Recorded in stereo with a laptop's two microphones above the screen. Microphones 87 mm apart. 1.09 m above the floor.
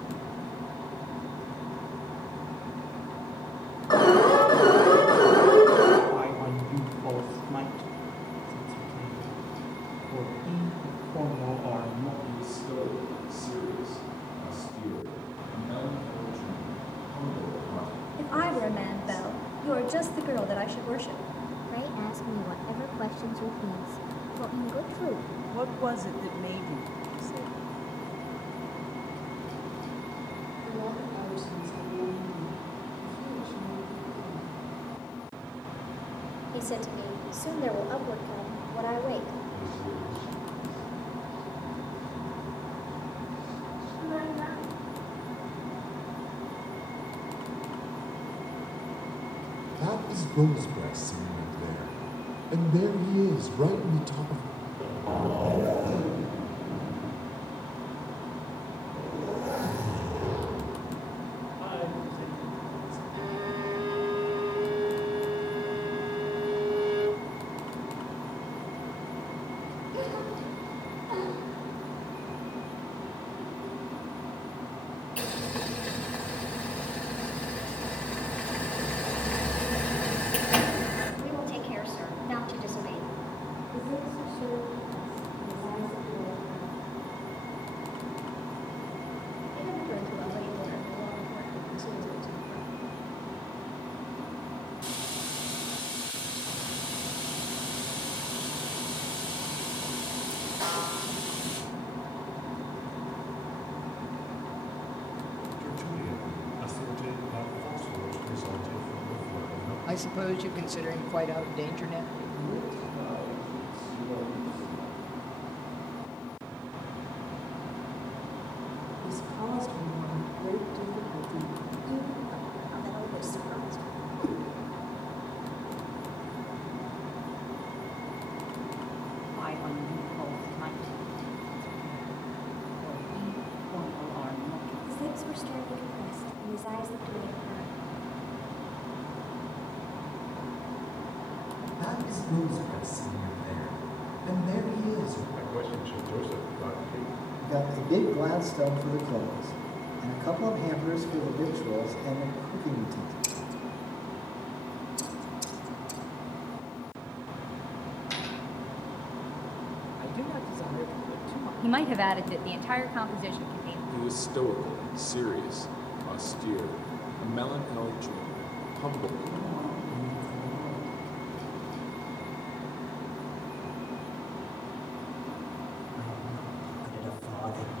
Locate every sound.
3.9 s an alarm: 65° left (ahead or behind), 6 m
6.1 s a woman speaking: 10° right (ahead or behind), 3 m
12.2 s a man speaking: 45° left (ahead or behind), 5 m
18.2 s a woman speaking: 30° left (ahead or behind), 1.8 m
21.7 s a woman speaking: 40° left (ahead or behind), 0.7 m
25.5 s a woman speaking: 35° right (ahead or behind), 1.1 m
30.6 s a woman speaking: 80° right, 3 m
36.5 s a woman speaking: 45° left (ahead or behind), 2.5 m
39.5 s a man speaking: 75° right (ahead or behind), 5 m
44.0 s a child speaking: 25° right (ahead or behind), 0.8 m
49.8 s a man speaking: 85° right, 2.5 m
54.6 s a zipper: 20° right (ahead or behind), 3.5 m
61.6 s a woman speaking: 75° left (ahead or behind), 4 m
63.1 s a violin: 60° right (ahead or behind), 0.9 m
69.9 s a gasp: 70° right (ahead or behind), 6 m
75.2 s boiling: 15° left (ahead or behind), 1.8 m
81.2 s a woman speaking: 15° left (ahead or behind), 3.5 m
83.7 s a woman speaking: 30° left (ahead or behind), 3 m
89.5 s a woman speaking: 70° left (ahead or behind), 3.5 m
94.8 s frying: 65° left (ahead or behind), 6 m
100.6 s a snare drum: 45° right (ahead or behind), 7 m
105.6 s a man speaking: 5° right (ahead or behind), 3.5 m
109.9 s a man speaking: centre (ahead or behind), 0.6 m
112.1 s a woman speaking: 65° right (ahead or behind), 4.5 m
119.0 s a woman speaking: 80° right, 1.9 m
121.8 s a woman speaking: 55° right (ahead or behind), 2.5 m
124.2 s a cat meowing: 50° left (ahead or behind), 2.0 m
129.4 s a woman speaking: 15° left (ahead or behind), 1.8 m
134.8 s a woman speaking: 5° right (ahead or behind), 2.5 m
141.8 s a man speaking: 75° left (ahead or behind), 8 m
145.4 s a man speaking: 20° left (ahead or behind), 3.5 m
147.4 s a man speaking: 45° right (ahead or behind), 1.8 m
153.2 s scissors: 65° left (ahead or behind), 3 m
158.1 s a dropped coin: 35° left (ahead or behind), 5 m
160.0 s a man speaking: 65° left (ahead or behind), 1.3 m
161.6 s a woman speaking: 20° right (ahead or behind), 0.6 m
163.9 s a man speaking: 50° left (ahead or behind), 1.2 m
169.2 s a woman speaking: 65° right (ahead or behind), 7.5 m
176.0 s a man speaking: 60° left (ahead or behind), 4.5 m